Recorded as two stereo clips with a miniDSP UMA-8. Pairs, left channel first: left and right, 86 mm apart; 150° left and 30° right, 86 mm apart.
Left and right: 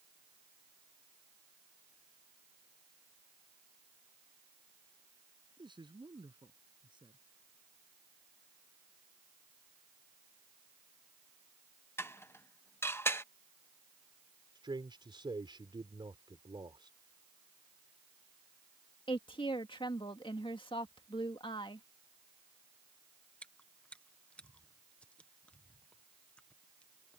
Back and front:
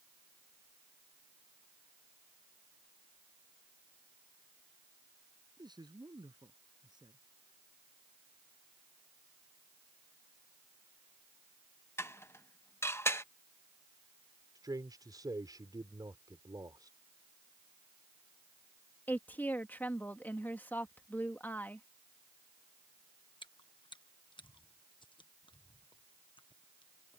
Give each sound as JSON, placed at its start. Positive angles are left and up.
{"t": 5.6, "sound": "a man speaking", "azimuth_deg": -65}
{"t": 12.0, "sound": "dishes clattering", "azimuth_deg": 120}
{"t": 14.6, "sound": "a man speaking", "azimuth_deg": -70}
{"t": 19.1, "sound": "a woman speaking", "azimuth_deg": 80}
{"t": 23.4, "sound": "chewing", "azimuth_deg": 165}